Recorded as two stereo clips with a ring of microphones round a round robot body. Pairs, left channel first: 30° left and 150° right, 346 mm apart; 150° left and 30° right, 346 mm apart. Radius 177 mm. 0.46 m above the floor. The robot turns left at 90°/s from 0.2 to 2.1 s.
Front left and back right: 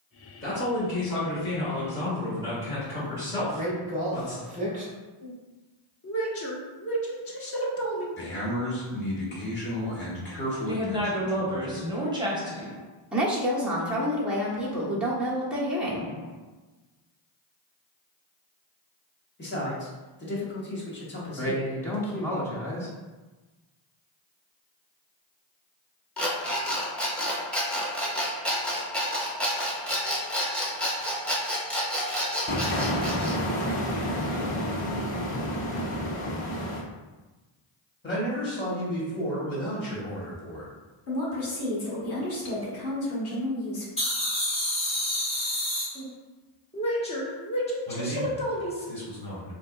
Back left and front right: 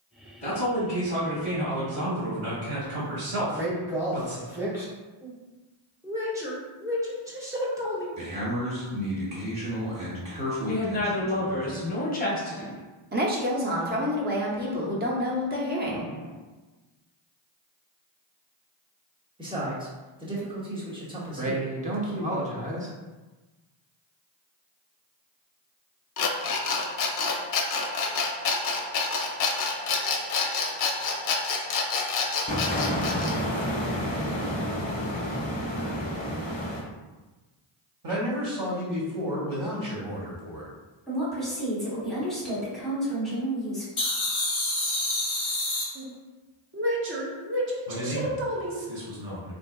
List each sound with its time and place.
0.4 s a man speaking: 100° left, 1.5 m; by 4.4 s 50° right, 1.5 m
3.4 s a man speaking: 105° right, 1.3 m
5.2 s a woman speaking: 45° left, 0.9 m
8.2 s a man speaking: 25° left, 1.3 m
10.7 s a woman speaking: 150° left, 0.8 m
13.1 s a woman speaking: 65° right, 0.8 m
19.4 s a man speaking: 30° left, 1.0 m
21.4 s a man speaking: 40° right, 0.7 m
26.2 s an alarm clock: 115° left, 0.6 m
32.5 s an explosion: 85° left, 0.6 m
38.0 s a man speaking: 30° right, 1.9 m
41.1 s a woman speaking: 60° left, 1.5 m
44.0 s laughter: 85° left, 1.2 m
46.0 s a woman speaking: 30° right, 0.8 m
47.9 s a man speaking: 40° right, 1.9 m